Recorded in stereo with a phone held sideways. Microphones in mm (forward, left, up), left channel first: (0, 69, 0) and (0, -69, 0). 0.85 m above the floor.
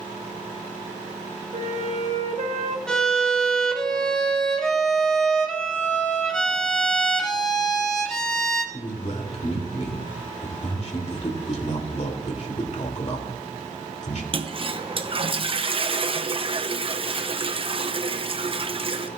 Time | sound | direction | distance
1.5 | a flute | 60° right (ahead or behind) | 1.1 m
2.9 | a violin | 5° left (ahead or behind) | 1.4 m
8.7 | a man speaking | 55° left (ahead or behind) | 2.5 m
14.3 | a toilet flushing | 40° right (ahead or behind) | 0.6 m